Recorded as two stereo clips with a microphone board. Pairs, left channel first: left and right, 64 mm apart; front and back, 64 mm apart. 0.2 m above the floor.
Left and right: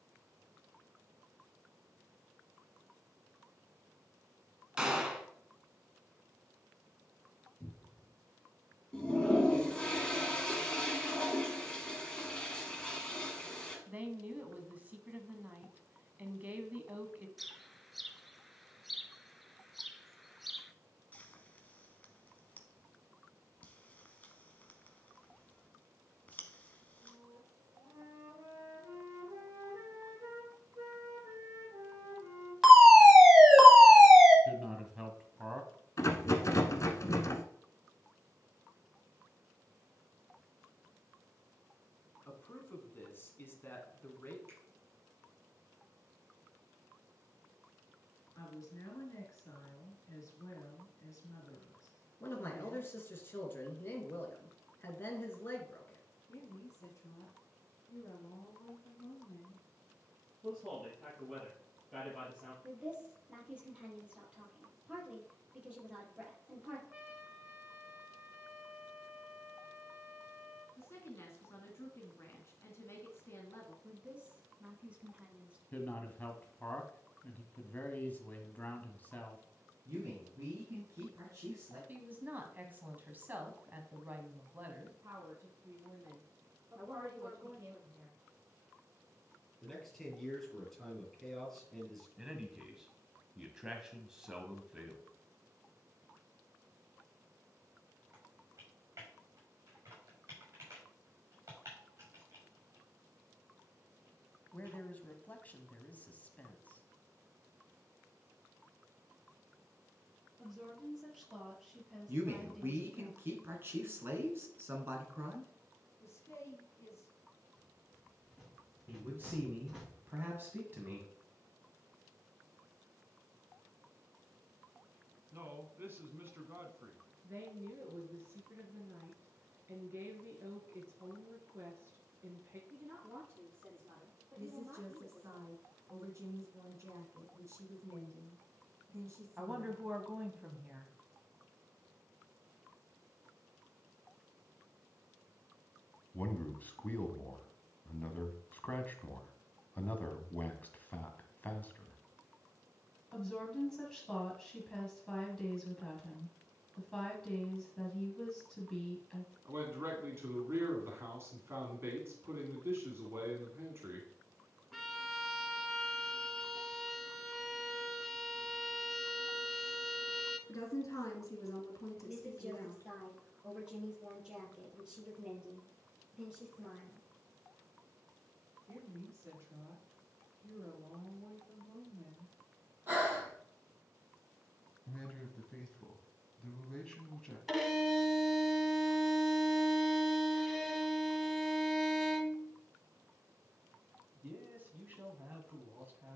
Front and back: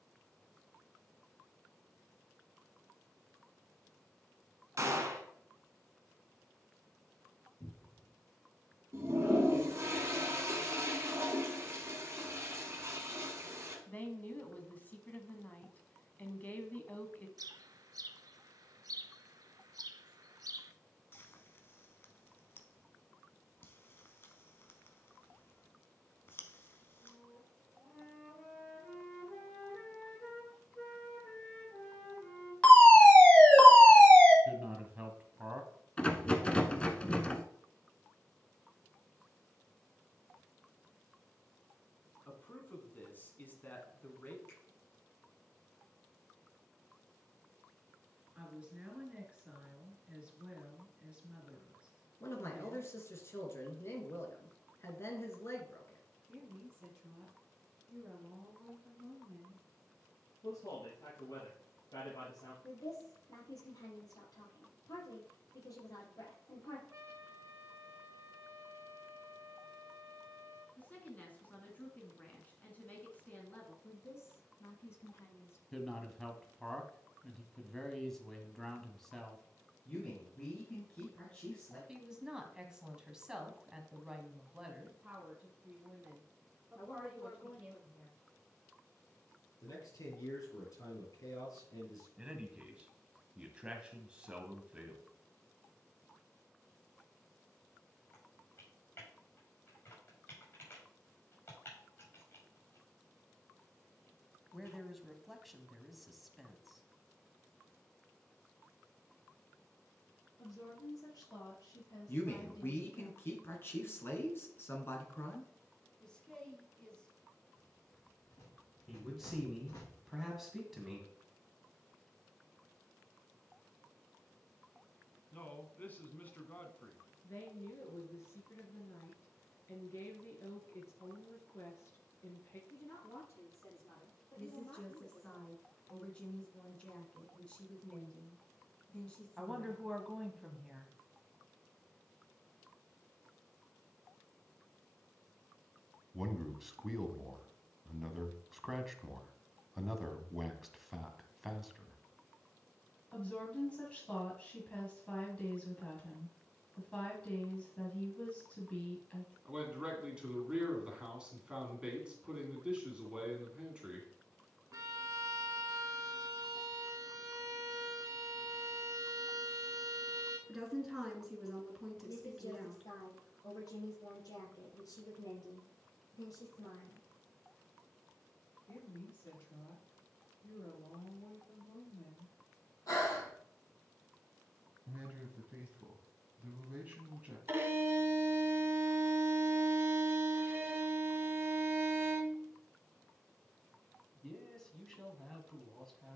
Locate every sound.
4.8 s a gunshot: 165° right, 1.3 m
7.6 s a cupboard door: 25° left, 3 m
8.9 s a toilet flushing: 160° left, 1.8 m
13.9 s a woman speaking: 40° right, 1.2 m
17.4 s a bird: 175° right, 0.5 m
21.1 s frying: 35° left, 1.0 m
27.0 s a flute: 75° right, 2.5 m
32.6 s a fire alarm: 10° right, 2.0 m
34.5 s a man speaking: 155° right, 1.0 m
36.0 s a rattle: 70° left, 0.9 m
42.2 s a man speaking: 50° left, 2.0 m
44.5 s a finger snap: 45° right, 5 m
48.4 s a woman speaking: 105° left, 3 m
52.2 s a man speaking: 40° left, 2 m
56.3 s a woman speaking: 100° left, 1.9 m
60.4 s a man speaking: 10° right, 4.5 m
62.6 s a woman speaking: 15° right, 4 m
66.9 s a trumpet: 150° right, 2.5 m
70.8 s a woman speaking: 55° left, 2.5 m
73.8 s a woman speaking: 25° right, 1.5 m
75.7 s a man speaking: 75° left, 1.0 m
79.8 s a man speaking: 70° right, 3.5 m
81.9 s a woman speaking: 110° right, 1.4 m
85.0 s a woman speaking: 110° right, 1.4 m
86.8 s a woman speaking: 35° right, 5.5 m
89.6 s a man speaking: 5° left, 5 m
92.2 s a man speaking: 150° right, 1.1 m
98.1 s typing on a keyboard: 50° right, 5.5 m
104.5 s a man speaking: 90° left, 1.1 m
110.4 s a woman speaking: 5° right, 4.5 m
112.1 s a man speaking: 45° right, 2 m
116.0 s a man speaking: 75° left, 1.9 m
117.6 s a rattle: 10° right, 4.5 m
118.9 s a man speaking: 95° right, 1.8 m
125.3 s a man speaking: 55° right, 1.4 m
127.2 s a woman speaking: 40° right, 3 m
132.7 s a woman speaking: 35° right, 5.5 m
134.4 s a woman speaking: 70° right, 2.5 m
139.4 s a woman speaking: 100° right, 1.0 m
146.1 s a man speaking: 95° left, 1.1 m
153.1 s a woman speaking: 30° left, 1.6 m
159.4 s a man speaking: 110° right, 2.5 m
164.7 s a violin: straight behind, 1.2 m
170.5 s a woman speaking: 95° left, 3 m
172.1 s a woman speaking: 15° right, 3.5 m
178.7 s a woman speaking: 40° right, 5 m
182.9 s breathing: 30° right, 4 m
184.9 s a man speaking: 150° left, 1.2 m
187.5 s a violin: 175° right, 1.1 m
194.2 s a man speaking: 75° right, 1.7 m